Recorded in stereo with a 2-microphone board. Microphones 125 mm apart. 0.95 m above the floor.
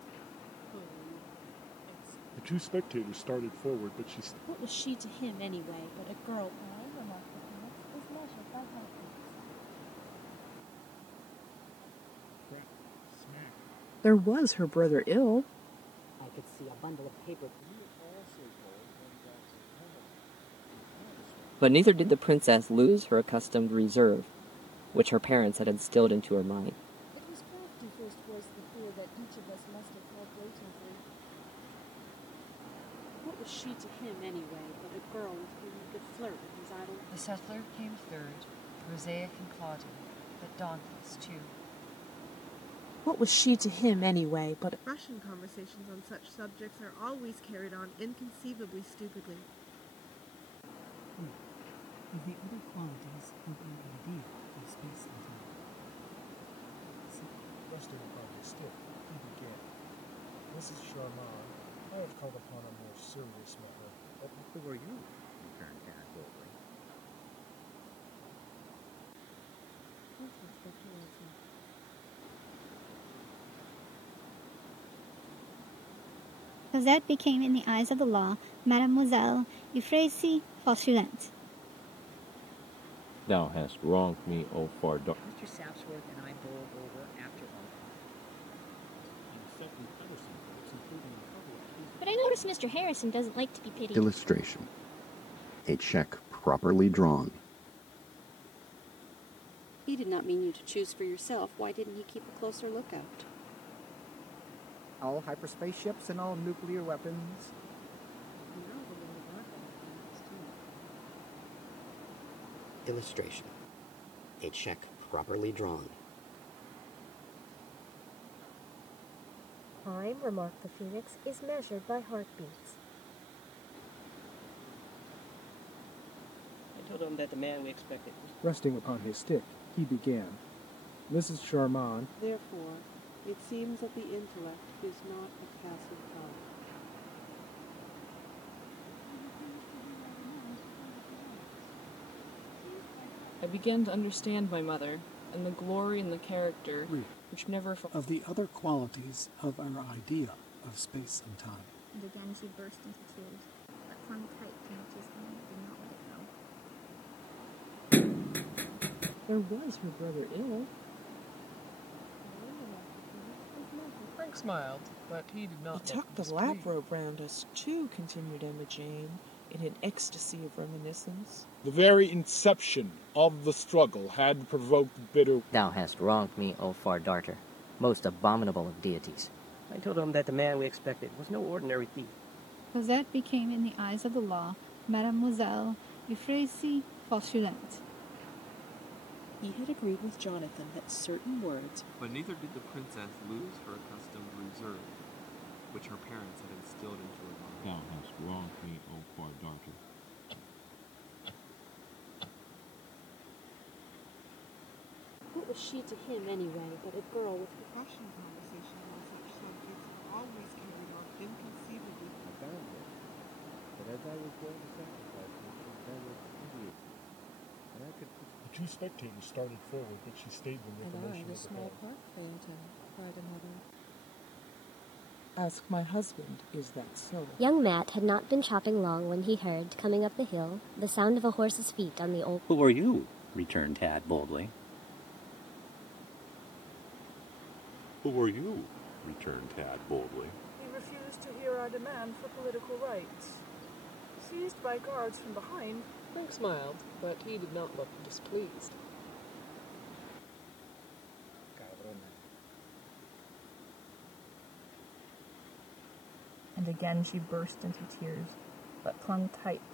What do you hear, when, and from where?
0.7 s a woman speaking: 40° left (ahead or behind)
2.4 s a man speaking: 5° right (ahead or behind)
4.5 s a woman speaking: 60° left (ahead or behind)
6.6 s a woman speaking: 45° left (ahead or behind)
12.4 s a man speaking: 75° left (ahead or behind)
14.0 s a woman speaking: 20° left (ahead or behind)
16.2 s a man speaking: 65° left (ahead or behind)
17.6 s a man speaking: 40° left (ahead or behind)
21.6 s a man speaking: 55° right (ahead or behind)
27.1 s a woman speaking: 35° left (ahead or behind)
33.2 s a woman speaking: centre (ahead or behind)
37.1 s a woman speaking: 5° left (ahead or behind)
43.1 s a woman speaking: 25° left (ahead or behind)
44.9 s a woman speaking: centre (ahead or behind)
51.2 s a man speaking: 75° left (ahead or behind)
57.7 s a man speaking: 65° left (ahead or behind)
64.5 s a man speaking: 25° right (ahead or behind)
70.2 s a woman speaking: 55° left (ahead or behind)
76.7 s a woman speaking: 60° right (ahead or behind)
83.3 s a man speaking: 50° left (ahead or behind)
85.2 s a man speaking: 5° right (ahead or behind)
89.3 s a man speaking: 55° left (ahead or behind)
92.0 s a woman speaking: 55° left (ahead or behind)
93.9 s a man speaking: 25° left (ahead or behind)
99.9 s a woman speaking: 75° left (ahead or behind)
105.0 s a man speaking: 20° right (ahead or behind)
108.5 s a woman speaking: 30° left (ahead or behind)
112.9 s a man speaking: 75° left (ahead or behind)
119.8 s a woman speaking: 25° right (ahead or behind)
126.7 s a man speaking: 65° left (ahead or behind)
128.4 s a man speaking: 45° left (ahead or behind)
132.2 s a woman speaking: 60° left (ahead or behind)
139.1 s a woman speaking: 80° left
143.4 s a woman speaking: 50° left (ahead or behind)
146.9 s a man speaking: 45° left (ahead or behind)
151.9 s a woman speaking: 20° right (ahead or behind)
157.9 s a thud: 15° left (ahead or behind)
159.3 s a woman speaking: 55° right (ahead or behind)
162.2 s a woman speaking: 40° left (ahead or behind)
164.2 s a woman speaking: centre (ahead or behind)
165.7 s a woman speaking: 60° right (ahead or behind)
171.6 s a man speaking: 60° left (ahead or behind)
175.5 s a man speaking: 20° left (ahead or behind)
179.7 s a man speaking: 25° right (ahead or behind)
182.7 s a woman speaking: 55° right (ahead or behind)
189.4 s a woman speaking: 70° left (ahead or behind)
192.0 s a man speaking: 5° left (ahead or behind)
197.6 s a man speaking: 70° left (ahead or behind)
200.3 s a whoosh: 40° left (ahead or behind)
205.3 s a woman speaking: 65° left (ahead or behind)
207.7 s a woman speaking: 70° left (ahead or behind)
212.2 s a man speaking: 15° right (ahead or behind)
218.4 s a man speaking: 80° left
220.8 s a woman speaking: 40° left (ahead or behind)
225.4 s a woman speaking: 50° left (ahead or behind)
227.4 s a woman speaking: 40° right (ahead or behind)
232.5 s a man speaking: 80° left
238.0 s a man speaking: 85° left
240.6 s a woman speaking: 20° right (ahead or behind)
246.2 s a woman speaking: 50° left (ahead or behind)
251.6 s a man speaking: 25° left (ahead or behind)
256.6 s a woman speaking: 20° right (ahead or behind)